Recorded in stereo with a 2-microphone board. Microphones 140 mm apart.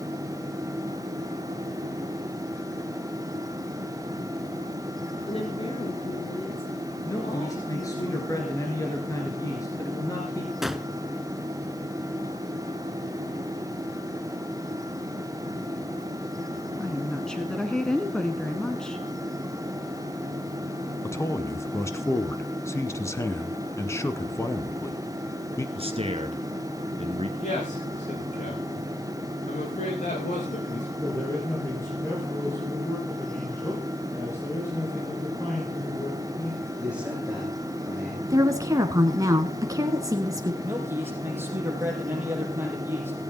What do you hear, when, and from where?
5.3 s a woman speaking: 45° left (ahead or behind), 2.5 m
7.0 s a man speaking: 25° left (ahead or behind), 2.5 m
10.6 s a gunshot: 5° right (ahead or behind), 0.6 m
16.8 s a woman speaking: 5° left (ahead or behind), 1.2 m
21.0 s a man speaking: 20° left (ahead or behind), 1.2 m
25.8 s a man speaking: 45° right (ahead or behind), 1.7 m
27.4 s a man speaking: 70° left (ahead or behind), 8 m
31.0 s a man speaking: 20° left (ahead or behind), 5 m
36.8 s a man speaking: 10° right (ahead or behind), 7.5 m
38.2 s a woman speaking: 25° right (ahead or behind), 1.2 m
40.6 s a man speaking: 15° right (ahead or behind), 6 m